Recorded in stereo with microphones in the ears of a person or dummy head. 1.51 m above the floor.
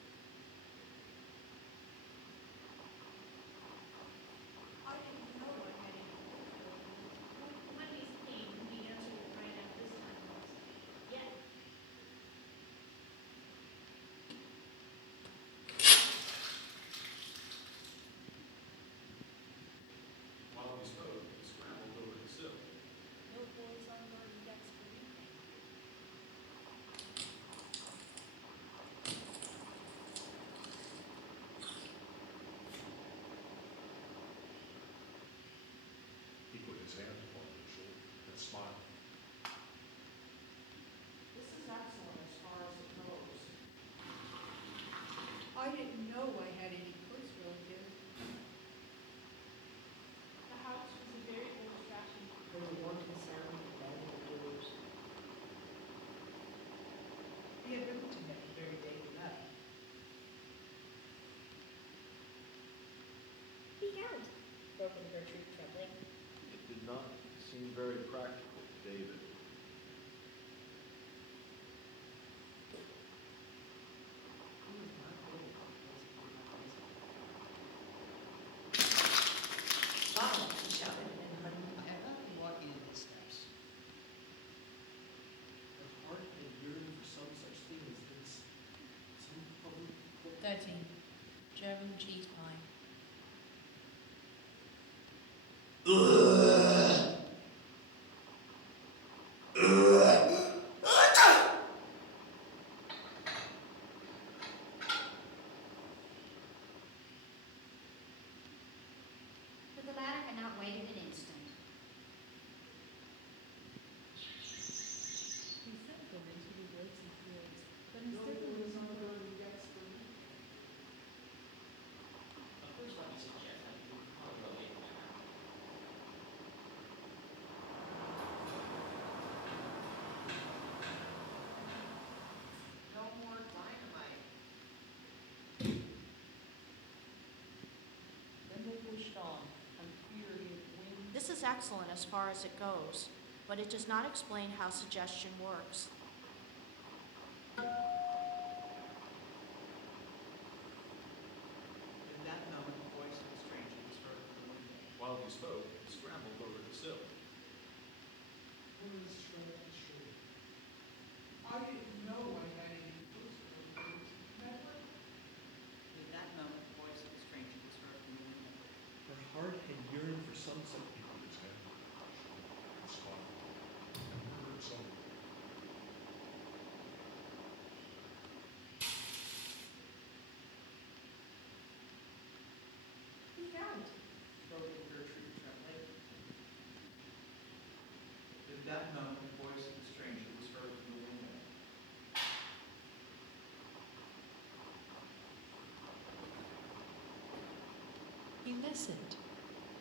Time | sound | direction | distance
4.8 | a woman speaking | 70° left (ahead or behind) | 1.2 m
7.7 | a woman speaking | 45° right (ahead or behind) | 3 m
14.3 | a splash | 40° left (ahead or behind) | 0.8 m
16.1 | crumpling | 10° right (ahead or behind) | 2 m
20.5 | a man speaking | 20° right (ahead or behind) | 3.5 m
23.3 | a woman speaking | 30° right (ahead or behind) | 0.8 m
26.9 | chewing | 40° right (ahead or behind) | 1.4 m
32.6 | tearing paper | 5° left (ahead or behind) | 2.0 m
36.5 | a man speaking | 5° left (ahead or behind) | 1.2 m
39.4 | crushing | centre (ahead or behind) | 0.8 m
41.4 | a woman speaking | 15° right (ahead or behind) | 1.7 m
44.0 | boiling | 30° right (ahead or behind) | 0.9 m
45.5 | a woman speaking | 40° right (ahead or behind) | 1.1 m
48.1 | knocking | 30° right (ahead or behind) | 1.4 m
50.5 | a woman speaking | 5° left (ahead or behind) | 0.8 m
52.5 | a woman speaking | 30° right (ahead or behind) | 3.5 m
57.6 | a woman speaking | 35° left (ahead or behind) | 1.2 m
63.8 | a woman speaking | 35° left (ahead or behind) | 0.6 m
66.5 | a man speaking | 5° left (ahead or behind) | 0.9 m
72.7 | footsteps | 20° right (ahead or behind) | 1.9 m
74.7 | a man speaking | 40° right (ahead or behind) | 1.7 m
78.7 | crumpling | 45° left (ahead or behind) | 0.5 m
80.2 | a woman speaking | centre (ahead or behind) | 1.9 m
81.8 | a man speaking | 70° left (ahead or behind) | 0.9 m
85.8 | a man speaking | 35° right (ahead or behind) | 1.7 m
90.4 | a woman speaking | 40° left (ahead or behind) | 0.8 m
95.8 | a scream | 50° right (ahead or behind) | 1.7 m
100.3 | a sneeze | 75° left (ahead or behind) | 1.3 m
102.9 | dishes clattering | centre (ahead or behind) | 2.5 m
109.8 | a woman speaking | 10° right (ahead or behind) | 1.1 m
114.2 | a bird | 65° right (ahead or behind) | 2 m
115.7 | a woman speaking | 40° right (ahead or behind) | 0.5 m
118.1 | a woman speaking | 55° right (ahead or behind) | 1.8 m
122.6 | a man speaking | 60° right (ahead or behind) | 3.5 m
127.4 | a sliding door | 65° right (ahead or behind) | 2 m
132.8 | a woman speaking | 70° right (ahead or behind) | 1.8 m
135.6 | a thud | 10° right (ahead or behind) | 1.6 m
138.5 | a woman speaking | 10° right (ahead or behind) | 1.1 m
141.1 | a woman speaking | 55° right (ahead or behind) | 0.5 m
147.6 | a guitar | 55° left (ahead or behind) | 1.2 m
152.1 | a woman speaking | 60° left (ahead or behind) | 1.4 m
155.0 | a man speaking | centre (ahead or behind) | 1.5 m
158.8 | a man speaking | 40° left (ahead or behind) | 1.4 m
161.4 | a woman speaking | 25° right (ahead or behind) | 3 m
163.8 | a piano | 65° right (ahead or behind) | 1.8 m
165.9 | a woman speaking | 65° left (ahead or behind) | 0.7 m
169.1 | a man speaking | 45° right (ahead or behind) | 0.6 m
170.9 | a man speaking | 35° left (ahead or behind) | 1.5 m
173.9 | a thud | 45° right (ahead or behind) | 2.5 m
178.8 | frying | 5° right (ahead or behind) | 0.8 m
183.4 | a woman speaking | 20° left (ahead or behind) | 1.8 m
188.5 | a woman speaking | 50° right (ahead or behind) | 2.5 m
192.1 | a clap | 15° right (ahead or behind) | 2.5 m
196.1 | a thud | 25° right (ahead or behind) | 0.8 m
198.4 | a woman speaking | 85° right | 0.6 m